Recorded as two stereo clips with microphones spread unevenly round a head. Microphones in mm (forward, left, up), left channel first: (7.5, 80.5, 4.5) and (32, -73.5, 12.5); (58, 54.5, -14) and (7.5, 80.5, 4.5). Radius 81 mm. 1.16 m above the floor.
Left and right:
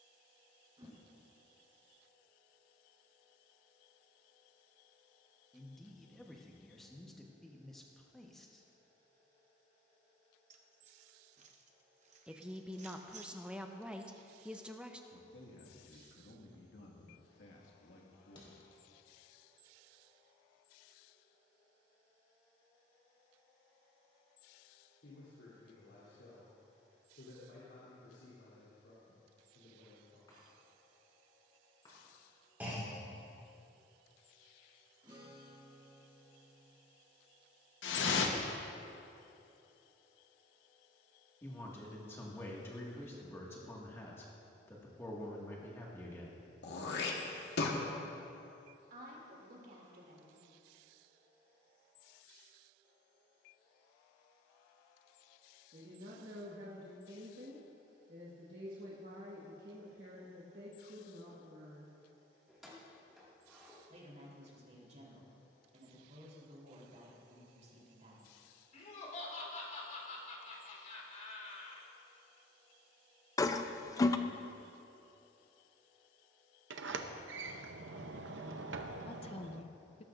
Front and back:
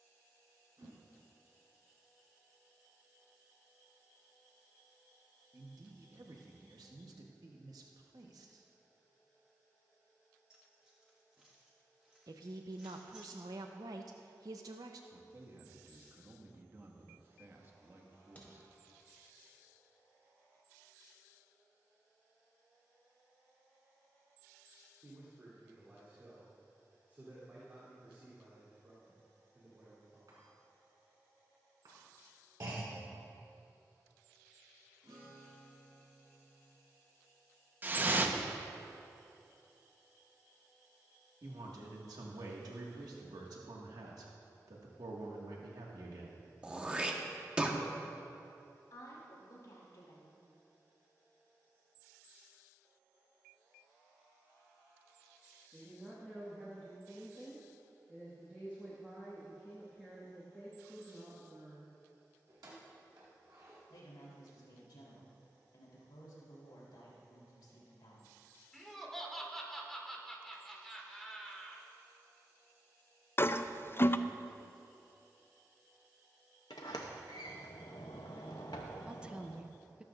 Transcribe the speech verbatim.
Indeed, everything here seems to be misplaced. If he be not personally upright, his direction... What they had to do could only be done with a vast light force. He whispered to me to lie still, so that it might not be perceived by my throne in the blaze below. He wanted in some way to replace the birds upon the hats, that the poor woman might be happy again. I will look after them for you. They did not know how to do anything, and as the days went by, it became apparent that they could not learn. Later, Matthews was made a general, and at the close of the war died of wounds received in battle. I'll tell you.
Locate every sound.
0.8 s a whoosh: 140° right, 3.5 m
5.5 s a man speaking: 175° right, 1.1 m
10.5 s keys jangling: 130° right, 0.8 m
12.3 s a woman speaking: 165° right, 0.7 m
15.1 s a man speaking: 100° left, 1.9 m
18.4 s a crack: 40° left, 4 m
25.0 s a man speaking: 90° left, 3.5 m
30.3 s a chime: 170° left, 5 m
32.6 s a clunk: 160° right, 3.5 m
35.0 s a guitar: 150° right, 1.8 m
37.8 s dripping: 95° left, 1.2 m
41.4 s a man speaking: 175° left, 1.9 m
46.6 s throat clearing: 85° left, 1.4 m
48.9 s a woman speaking: 50° right, 3 m
55.7 s a woman speaking: 115° right, 1.6 m
62.5 s keys jangling: 170° right, 2 m
63.9 s a man speaking: 35° right, 3.5 m
68.7 s laughter: 55° left, 4 m
73.4 s a toilet flushing: 30° left, 0.5 m
76.7 s a sliding door: 80° right, 0.7 m
79.1 s a woman speaking: 65° left, 0.7 m